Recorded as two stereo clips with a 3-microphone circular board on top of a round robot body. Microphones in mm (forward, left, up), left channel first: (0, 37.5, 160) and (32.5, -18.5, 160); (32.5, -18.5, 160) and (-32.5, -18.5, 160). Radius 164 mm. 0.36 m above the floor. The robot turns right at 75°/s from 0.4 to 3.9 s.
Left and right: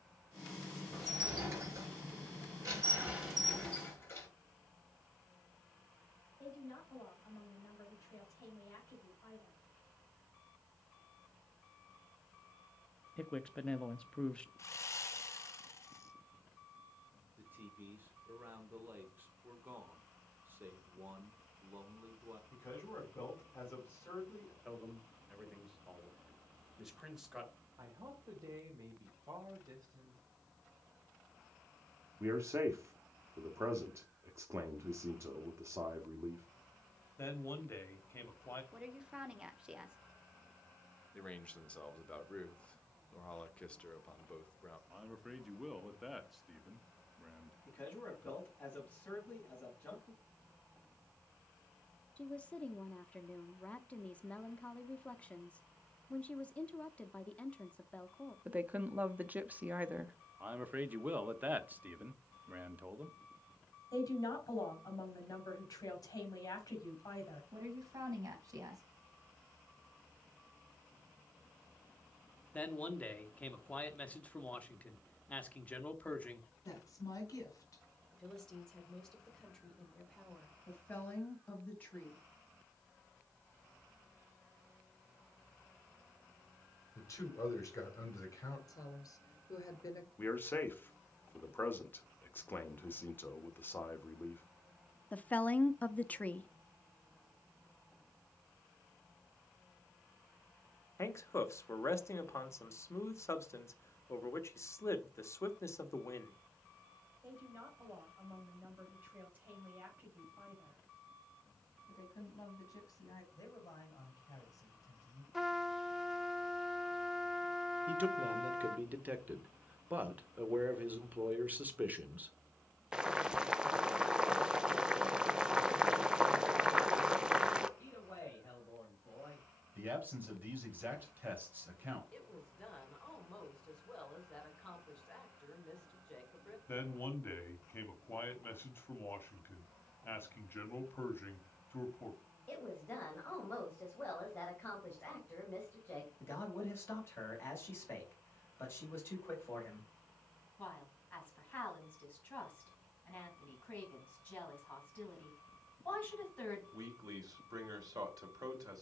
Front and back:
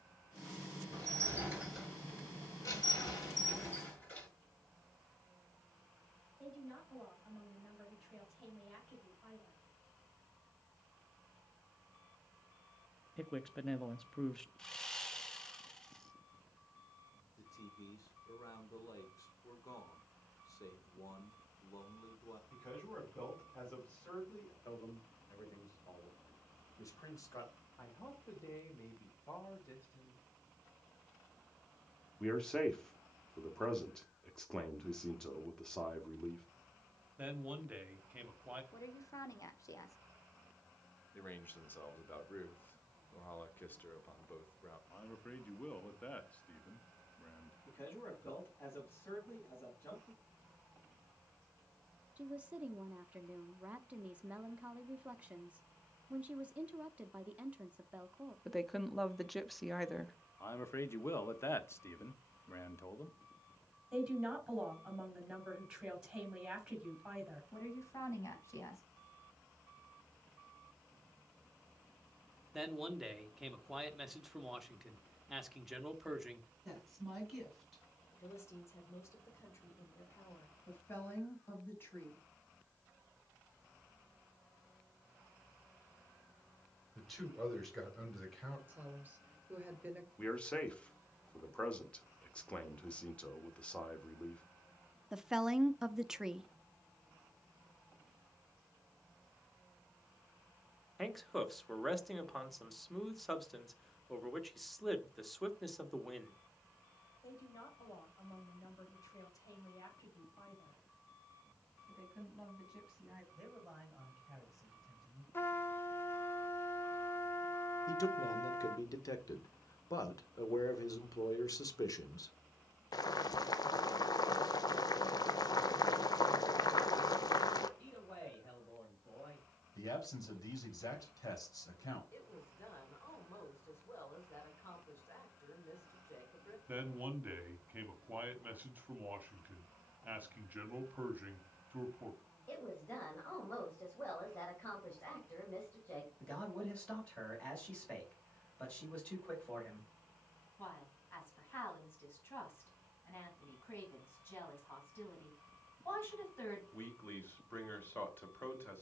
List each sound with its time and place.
0.9 s dishes clattering: 155° right, 5 m; by 4.3 s 65° left, 5 m
6.4 s a woman speaking: 95° left, 4 m
13.2 s a man speaking: 70° left, 0.8 m
14.6 s sawing: 80° left, 0.9 m
17.4 s a man speaking: 5° right, 1.7 m
22.5 s a man speaking: 60° left, 4 m
24.6 s a man speaking: 25° left, 2.5 m
27.8 s a man speaking: 35° right, 2 m
32.2 s a man speaking: 75° right, 1.2 m
37.2 s a man speaking: 125° left, 1.7 m
38.7 s a woman speaking: 15° left, 1.4 m
41.1 s a man speaking: 55° left, 1.3 m
44.9 s a man speaking: 25° left, 1.0 m
47.6 s a man speaking: 60° left, 3.5 m
52.2 s a woman speaking: 155° left, 0.9 m
58.5 s a woman speaking: 90° right, 0.9 m
60.4 s a man speaking: 10° right, 1.0 m
63.9 s a woman speaking: 100° left, 3.5 m
67.5 s a woman speaking: 40° right, 3.5 m
72.5 s a man speaking: 100° left, 1.3 m
76.7 s a woman speaking: 90° left, 4 m
78.1 s a woman speaking: 40° left, 2.5 m
80.7 s a woman speaking: 55° left, 3 m
87.0 s a man speaking: 90° left, 3.5 m
88.7 s a woman speaking: 115° left, 2.5 m
90.2 s a man speaking: 70° left, 1.6 m
95.1 s a woman speaking: 110° left, 0.8 m
101.0 s a man speaking: 90° left, 1.2 m
107.2 s a woman speaking: straight ahead, 3 m
111.9 s a woman speaking: 100° left, 4 m
113.3 s a man speaking: 95° left, 4 m
115.3 s a trumpet: 25° left, 0.9 m
117.9 s a man speaking: straight ahead, 1.4 m
122.9 s boiling: 20° left, 0.5 m
127.8 s a man speaking: 70° left, 4 m
129.8 s a man speaking: straight ahead, 3 m
132.1 s a woman speaking: 50° left, 2.5 m
136.7 s a man speaking: 140° left, 1.5 m
142.5 s a woman speaking: 60° left, 2.5 m
146.2 s a man speaking: 70° left, 4 m
150.6 s a woman speaking: 55° left, 4 m
156.7 s a man speaking: 55° right, 2.5 m